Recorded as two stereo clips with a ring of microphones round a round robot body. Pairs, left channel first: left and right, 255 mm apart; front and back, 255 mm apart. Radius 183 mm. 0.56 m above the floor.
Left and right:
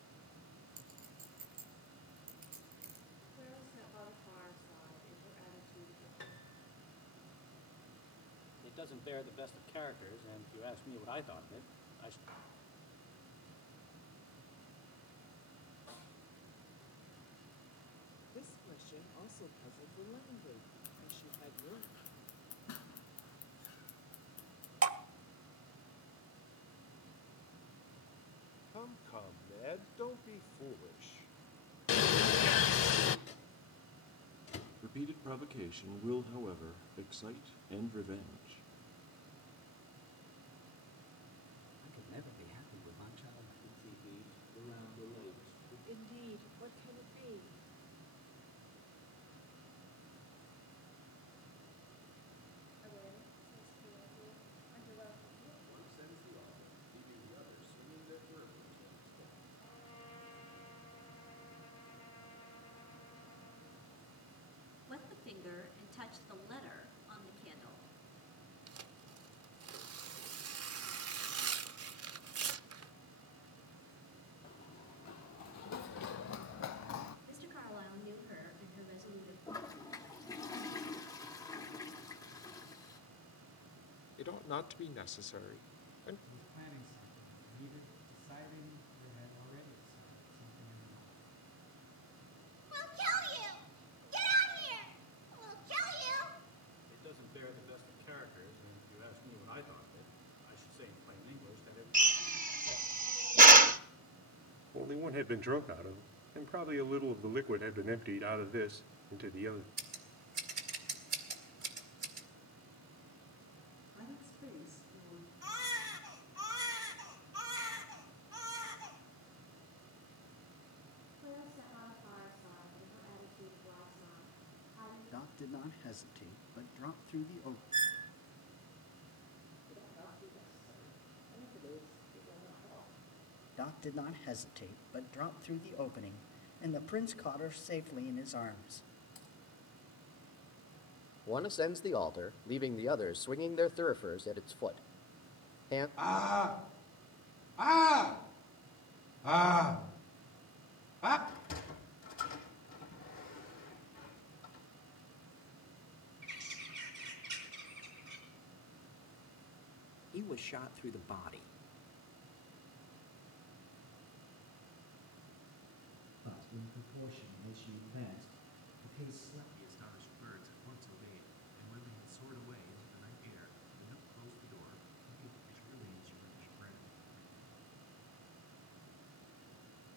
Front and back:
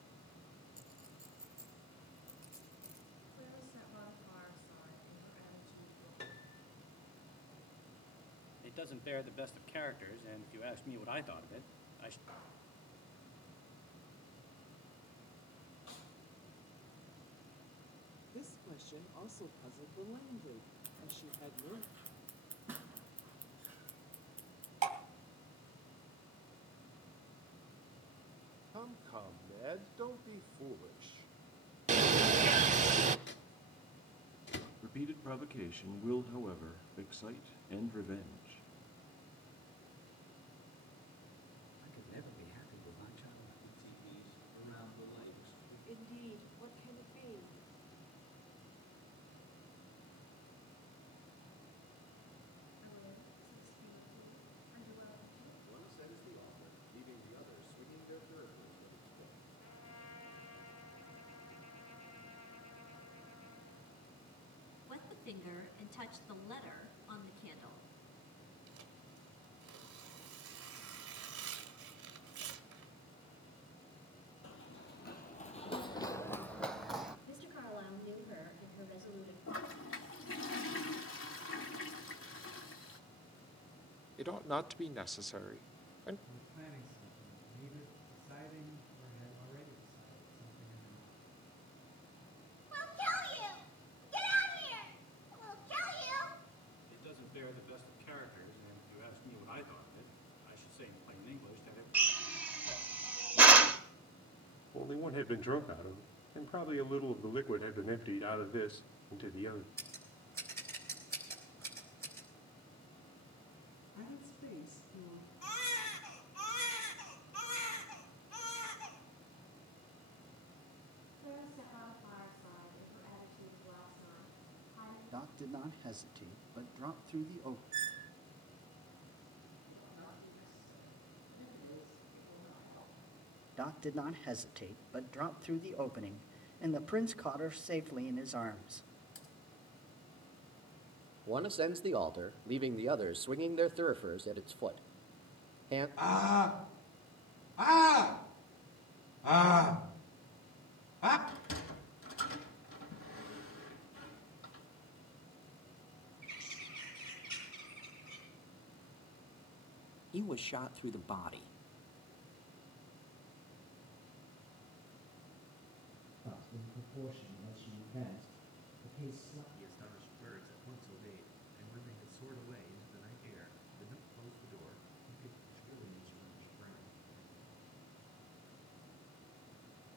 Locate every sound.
0.8 s a clink: 80° right, 6.5 m
3.4 s a woman speaking: 5° right, 8.5 m
6.2 s a piano: 65° left, 1.9 m
8.6 s a man speaking: 35° left, 0.9 m
12.3 s a gunshot: 65° right, 6 m
15.9 s a snare drum: 5° right, 3.5 m
18.3 s a woman speaking: 65° left, 1.1 m
20.8 s scissors: 100° left, 1.7 m
24.8 s dripping: 115° right, 1.0 m
28.7 s a man speaking: 125° left, 0.6 m
31.9 s a bird: 120° left, 0.6 m
33.3 s a microwave: 40° left, 1.3 m
34.8 s a man speaking: 70° right, 0.7 m
41.8 s a man speaking: 60° right, 2 m
43.6 s a man speaking: 5° left, 9 m
45.9 s a woman speaking: 60° right, 2 m
52.8 s a woman speaking: 5° right, 9 m
55.6 s a man speaking: 40° right, 7.5 m
59.6 s a trumpet: 15° left, 6 m
64.9 s a woman speaking: 15° right, 4.5 m
68.7 s tearing paper: 125° right, 0.6 m
74.4 s running footsteps: 30° left, 1.1 m; by 77.2 s 95° left, 1.7 m
77.3 s a woman speaking: 60° right, 5.5 m
79.5 s a toilet flushing: 15° left, 1.8 m
84.2 s a man speaking: 90° left, 0.7 m
86.3 s a man speaking: 90° right, 3.5 m
92.7 s a shout: 85° right, 1.6 m
96.9 s a man speaking: 30° right, 5.5 m
101.9 s a drill: 100° right, 0.9 m
104.7 s a man speaking: 65° right, 0.7 m
109.8 s scissors: 80° right, 2.5 m
114.0 s a woman speaking: 25° right, 6.5 m
115.4 s a baby crying: 35° right, 3.5 m
121.2 s a woman speaking: 30° right, 5.5 m
125.1 s a man speaking: 110° left, 1.1 m
127.7 s a squeak: 150° right, 0.5 m
129.7 s a man speaking: 15° right, 9.5 m
133.6 s a man speaking: 95° left, 1.1 m
139.2 s typing on a keyboard: 30° left, 4.5 m
141.3 s a man speaking: 140° left, 0.6 m
146.0 s a scream: 10° right, 4 m
151.3 s a sliding door: 35° left, 3 m
156.2 s a bird: 65° right, 5.5 m
160.1 s a man speaking: 60° left, 0.8 m
166.2 s a man speaking: 100° right, 4 m
169.5 s a man speaking: 95° right, 4 m
175.4 s a man speaking: 75° right, 9 m